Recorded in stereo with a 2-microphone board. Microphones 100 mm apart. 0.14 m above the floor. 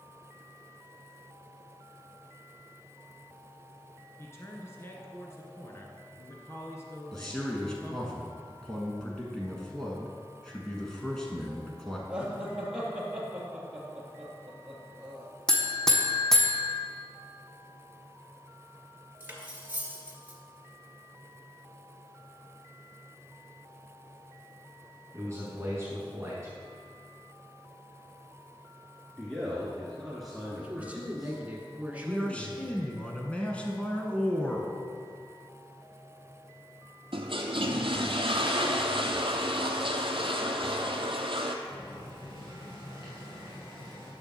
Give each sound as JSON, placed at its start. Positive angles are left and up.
{"t": 4.2, "sound": "a man speaking", "side_deg": 30, "distance_m": 1.6}
{"t": 7.1, "sound": "a man speaking", "side_deg": 5, "distance_m": 1.1}
{"t": 12.1, "sound": "laughter", "side_deg": -10, "distance_m": 2.5}
{"t": 15.5, "sound": "a buzzer", "side_deg": 5, "distance_m": 1.1}
{"t": 19.2, "sound": "cutlery clinking", "side_deg": -20, "distance_m": 1.4}
{"t": 25.1, "sound": "a man speaking", "side_deg": -30, "distance_m": 3.0}
{"t": 29.2, "sound": "a man speaking", "side_deg": 0, "distance_m": 1.4}
{"t": 30.6, "sound": "a man speaking", "side_deg": -15, "distance_m": 1.3}
{"t": 32.0, "sound": "a man speaking", "side_deg": 15, "distance_m": 1.0}
{"t": 37.1, "sound": "a toilet flushing", "side_deg": -70, "distance_m": 0.8}
{"t": 41.6, "sound": "boiling", "side_deg": 60, "distance_m": 3.5}